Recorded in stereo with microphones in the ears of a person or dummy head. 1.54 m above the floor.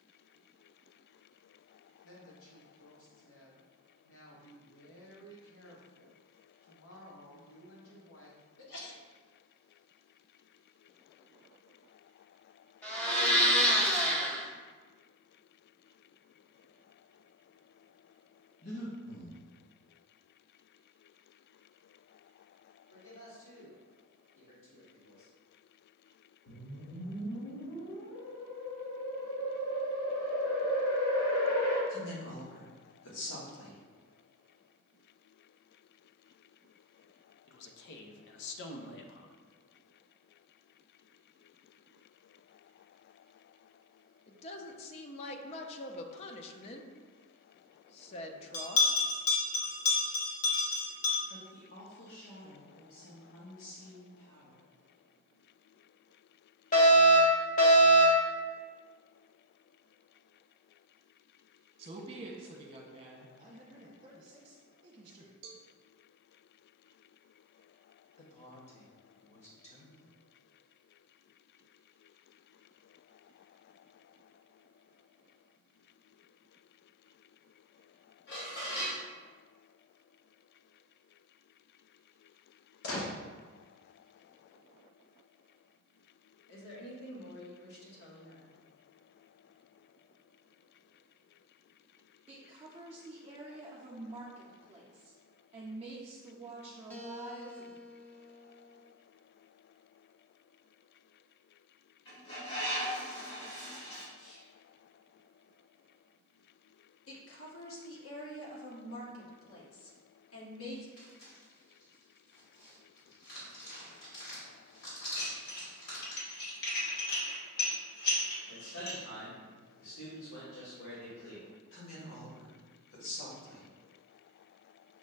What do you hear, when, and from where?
2.0 s a woman speaking: 80° left, 0.9 m
8.6 s a sneeze: 70° left (ahead or behind), 1.1 m
12.8 s a blender: 10° left (ahead or behind), 0.9 m
18.6 s breathing: 65° left (ahead or behind), 1.9 m
22.9 s a man speaking: 80° left, 2.0 m
26.5 s a whoosh: 70° left (ahead or behind), 1.6 m
31.9 s a woman speaking: 75° left (ahead or behind), 1.2 m
37.5 s a man speaking: 70° left (ahead or behind), 0.6 m
44.3 s a woman speaking: 40° left (ahead or behind), 0.6 m
48.5 s a bell: 50° left (ahead or behind), 0.9 m
51.3 s a woman speaking: 75° left (ahead or behind), 1.0 m
56.7 s a fire alarm: 40° left (ahead or behind), 1.2 m
61.8 s a woman speaking: 35° right (ahead or behind), 1.1 m
63.4 s a man speaking: 35° right (ahead or behind), 1.1 m
65.4 s a cowbell: 60° right (ahead or behind), 0.6 m
68.2 s a woman speaking: 40° left (ahead or behind), 0.9 m
78.3 s dishes clattering: 60° left (ahead or behind), 1.9 m
82.8 s a gunshot: 80° left, 0.9 m
86.5 s a woman speaking: 75° left (ahead or behind), 1.1 m
92.3 s a woman speaking: 25° right (ahead or behind), 0.6 m
96.9 s a guitar: 10° left (ahead or behind), 0.5 m
102.0 s a bird: 65° left (ahead or behind), 1.8 m
104.2 s whispering: 80° left, 1.7 m
107.1 s a woman speaking: 90° left, 1.4 m
111.0 s tearing paper: 60° left (ahead or behind), 1.9 m
115.2 s dishes clattering: 65° left (ahead or behind), 1.4 m
118.5 s a man speaking: 75° left (ahead or behind), 1.4 m
121.7 s a woman speaking: 75° left (ahead or behind), 1.7 m